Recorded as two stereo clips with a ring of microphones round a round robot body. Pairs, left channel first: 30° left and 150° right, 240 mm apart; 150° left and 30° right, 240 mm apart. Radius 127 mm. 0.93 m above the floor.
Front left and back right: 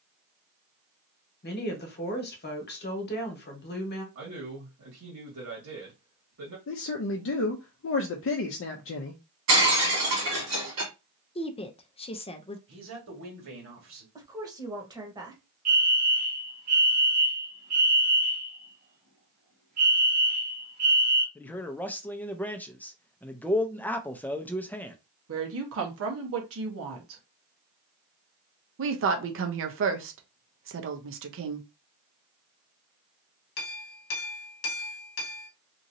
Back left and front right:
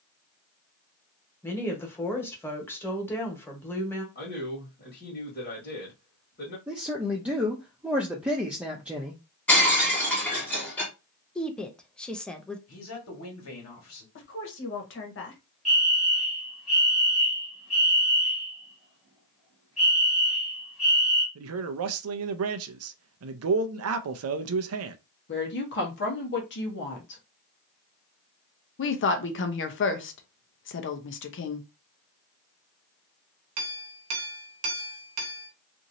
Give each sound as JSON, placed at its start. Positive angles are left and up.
{"t": 1.4, "sound": "a woman speaking", "azimuth_deg": 70, "distance_m": 1.2}
{"t": 4.2, "sound": "a man speaking", "azimuth_deg": -165, "distance_m": 1.7}
{"t": 6.7, "sound": "a man speaking", "azimuth_deg": 55, "distance_m": 0.5}
{"t": 9.5, "sound": "breaking glass", "azimuth_deg": -130, "distance_m": 1.5}
{"t": 11.3, "sound": "a woman speaking", "azimuth_deg": 65, "distance_m": 0.6}
{"t": 12.7, "sound": "a man speaking", "azimuth_deg": 175, "distance_m": 1.6}
{"t": 14.2, "sound": "a woman speaking", "azimuth_deg": 140, "distance_m": 1.2}
{"t": 15.7, "sound": "a fire alarm", "azimuth_deg": -115, "distance_m": 2.0}
{"t": 21.4, "sound": "a man speaking", "azimuth_deg": -55, "distance_m": 0.5}
{"t": 25.3, "sound": "a woman speaking", "azimuth_deg": -170, "distance_m": 1.2}
{"t": 28.8, "sound": "a woman speaking", "azimuth_deg": 180, "distance_m": 0.7}
{"t": 33.6, "sound": "a clink", "azimuth_deg": -5, "distance_m": 0.9}